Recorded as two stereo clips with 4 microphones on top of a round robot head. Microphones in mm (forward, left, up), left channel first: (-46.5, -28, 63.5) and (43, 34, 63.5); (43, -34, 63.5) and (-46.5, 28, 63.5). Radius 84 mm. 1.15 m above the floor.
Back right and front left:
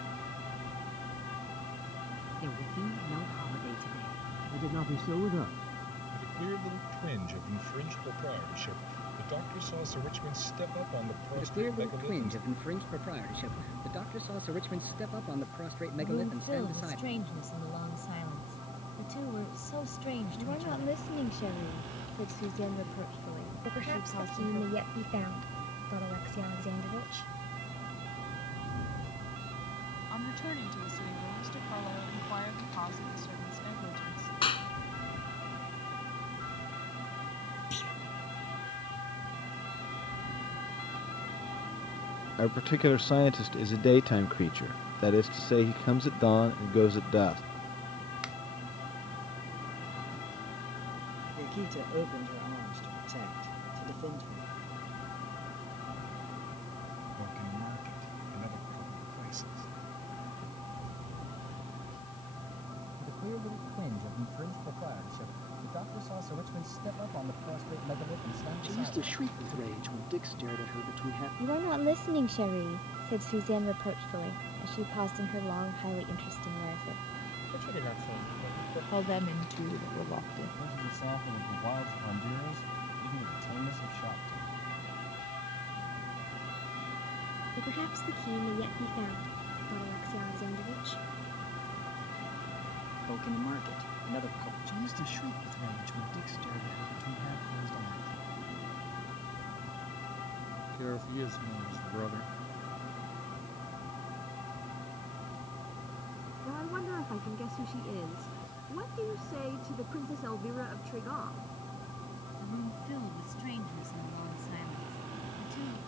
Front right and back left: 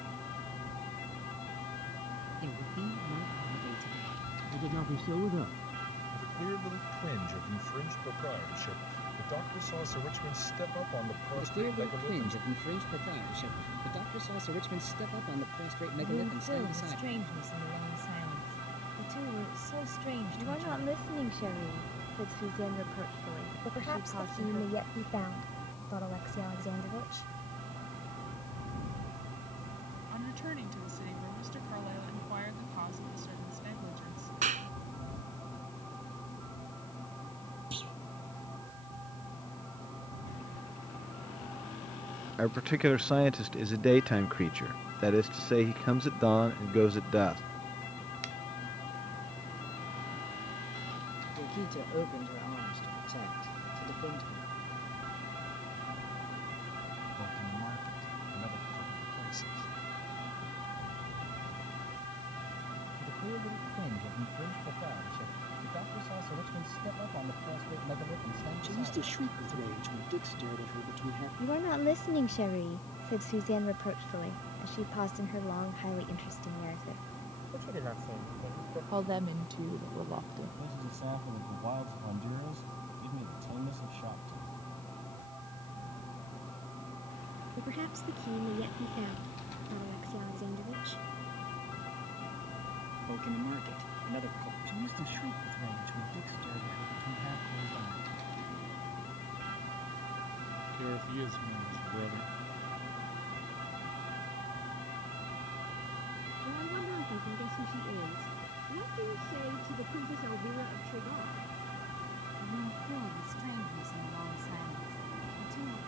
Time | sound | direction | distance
2.4 | a woman speaking | 140° left | ?
4.5 | a woman speaking | 95° left | ?
6.1 | a man speaking | 30° left | ?
11.3 | a man speaking | 110° left | ?
16.0 | a woman speaking | 175° left | ?
20.4 | a woman speaking | 135° right | ?
23.6 | a woman speaking | 30° left | ?
30.1 | a woman speaking | 160° left | ?
34.4 | a clap | 165° left | ?
37.7 | a clunk | 170° right | ?
42.4 | a man speaking | 135° right | ?
48.2 | a finger snap | 115° left | ?
51.4 | a man speaking | 10° left | ?
57.2 | a man speaking | 20° left | ?
63.0 | a man speaking | 95° left | ?
68.6 | a man speaking | 115° left | ?
71.4 | a woman speaking | 10° right | ?
77.5 | a man speaking | 145° right | ?
78.9 | a woman speaking | 165° right | ?
80.6 | a man speaking | straight behind | ?
87.6 | a woman speaking | 175° left | ?
93.1 | a man speaking | 170° left | ?
94.7 | a man speaking | 140° right | ?
100.6 | a man speaking | 150° left | ?
106.5 | a woman speaking | 125° left | ?
112.4 | a woman speaking | 150° right | ?